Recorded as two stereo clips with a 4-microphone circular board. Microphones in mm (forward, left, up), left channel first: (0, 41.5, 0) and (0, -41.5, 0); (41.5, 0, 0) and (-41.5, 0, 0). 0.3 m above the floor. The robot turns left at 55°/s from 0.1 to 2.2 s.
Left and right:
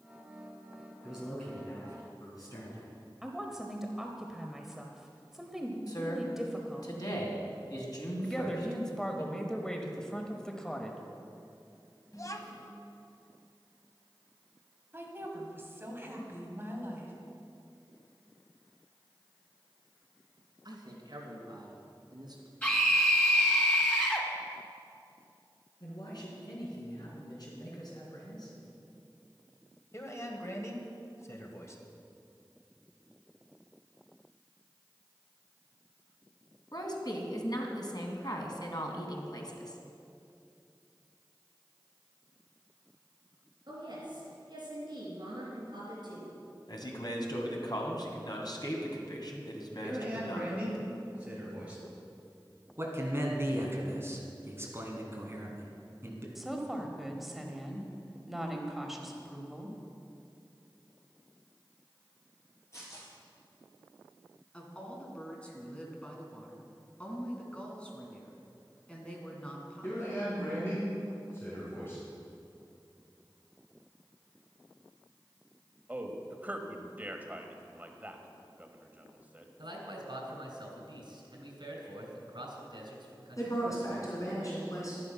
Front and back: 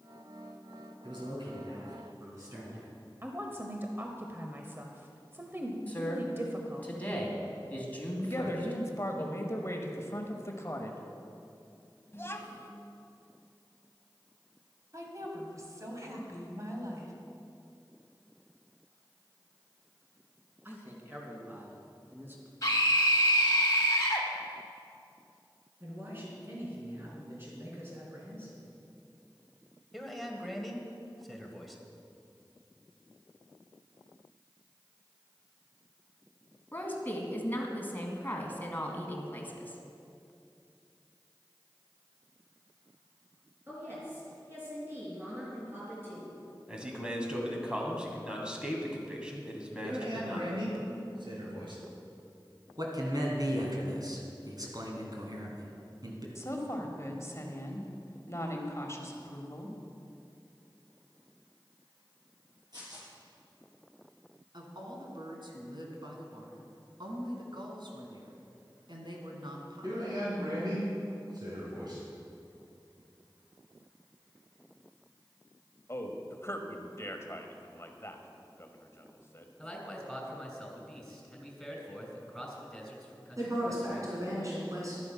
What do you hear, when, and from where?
1.0 s a man speaking: 165° right, 4 m; by 2.9 s 130° left, 4 m
3.2 s a woman speaking: 170° right, 1.0 m
5.9 s a man speaking: 65° left, 2.5 m
8.2 s a man speaking: 15° left, 1.2 m
12.1 s a child speaking: 50° left, 1.3 m
14.9 s a woman speaking: 145° right, 2 m
20.6 s a man speaking: 120° right, 2.5 m
22.6 s a scream: 30° left, 1.3 m
25.8 s a man speaking: 120° left, 4.5 m
29.9 s a man speaking: 90° left, 1.6 m
36.7 s a woman speaking: 65° left, 2 m
43.7 s a woman speaking: 120° right, 4 m
46.7 s a man speaking: 100° left, 2 m
49.8 s a man speaking: 165° right, 4.5 m
52.8 s a man speaking: 150° right, 2.5 m
56.4 s a woman speaking: 5° right, 1.6 m
62.7 s tearing paper: 145° left, 5 m
64.5 s a woman speaking: 165° left, 2.5 m
69.8 s a man speaking: 150° left, 4.5 m
75.9 s a man speaking: 35° right, 1.2 m
79.6 s a man speaking: 90° right, 3 m
83.4 s a woman speaking: 135° left, 3 m